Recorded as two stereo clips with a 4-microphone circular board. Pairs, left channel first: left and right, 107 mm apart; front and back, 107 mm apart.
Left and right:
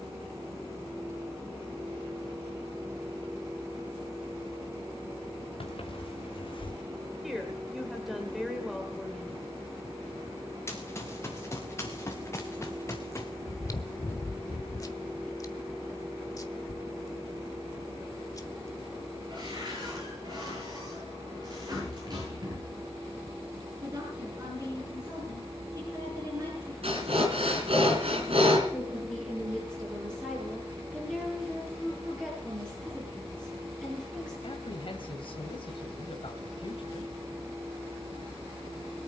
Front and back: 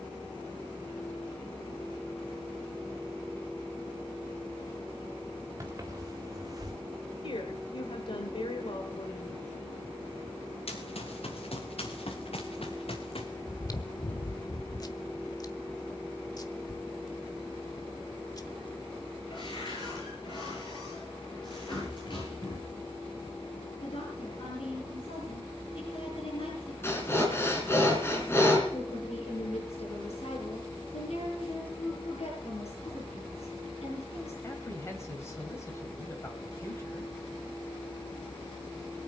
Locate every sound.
5.6 s footsteps: 120° left, 3 m; by 6.7 s 125° left, 1.6 m
7.2 s a woman speaking: 5° right, 1.7 m
10.7 s running footsteps: 25° left, 4 m; by 13.3 s 30° left, 1.9 m
13.5 s chewing: 45° left, 1.1 m
19.3 s a cupboard door: 40° right, 9 m
23.8 s a woman speaking: 35° right, 5 m
26.8 s breathing: 65° right, 3.5 m
28.7 s a woman speaking: 20° right, 7 m
34.4 s a man speaking: 65° left, 2.5 m